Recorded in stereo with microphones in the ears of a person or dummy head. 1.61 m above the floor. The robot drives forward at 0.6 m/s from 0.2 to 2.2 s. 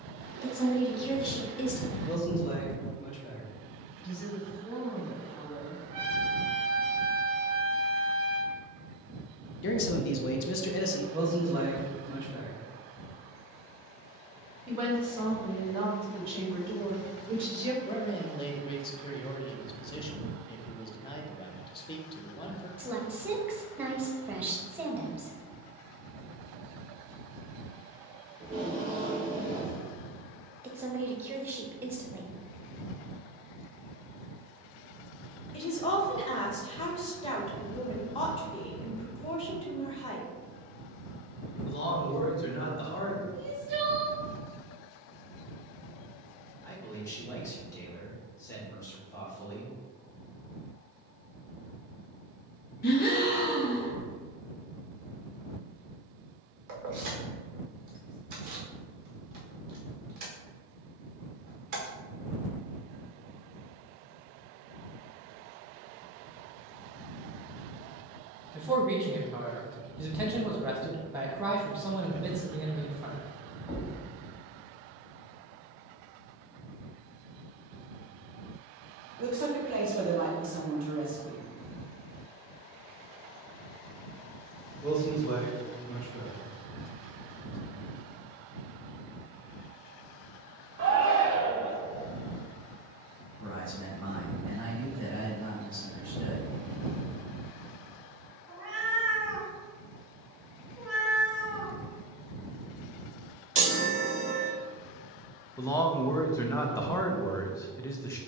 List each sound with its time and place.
0.4 s a woman speaking: 20° left (ahead or behind), 1.9 m; by 1.9 s 35° left (ahead or behind), 1.1 m
2.0 s a man speaking: 35° left (ahead or behind), 1.4 m
4.0 s a woman speaking: 15° left (ahead or behind), 1.6 m
5.9 s a trumpet: 30° right (ahead or behind), 1.4 m
9.6 s a man speaking: 70° left (ahead or behind), 0.5 m
11.1 s a man speaking: 20° right (ahead or behind), 1.3 m
14.7 s a woman speaking: 25° right (ahead or behind), 1.7 m
17.9 s a man speaking: 25° left (ahead or behind), 0.6 m
22.8 s a woman speaking: 15° right (ahead or behind), 0.9 m
28.4 s tape being pulled: 25° right (ahead or behind), 1.5 m
30.6 s a woman speaking: 15° right (ahead or behind), 0.8 m
35.5 s a woman speaking: 35° left (ahead or behind), 0.8 m
41.6 s a man speaking: 65° left (ahead or behind), 1.2 m
43.3 s crying: 50° right (ahead or behind), 0.8 m
46.6 s a man speaking: 15° left (ahead or behind), 1.3 m
52.8 s a gasp: 55° left (ahead or behind), 0.9 m
56.7 s keys jangling: 40° right (ahead or behind), 0.8 m
68.5 s a man speaking: 10° right (ahead or behind), 1.1 m
73.7 s a thud: 20° left (ahead or behind), 1.1 m
79.2 s a woman speaking: 40° right (ahead or behind), 1.2 m
84.8 s a man speaking: 15° left (ahead or behind), 1.4 m
90.8 s a shout: 50° right (ahead or behind), 0.7 m
93.4 s a man speaking: 20° right (ahead or behind), 2.0 m
98.5 s a cat meowing: 5° right (ahead or behind), 1.7 m
103.5 s a chime: 35° right (ahead or behind), 0.6 m
105.6 s a man speaking: 20° left (ahead or behind), 0.5 m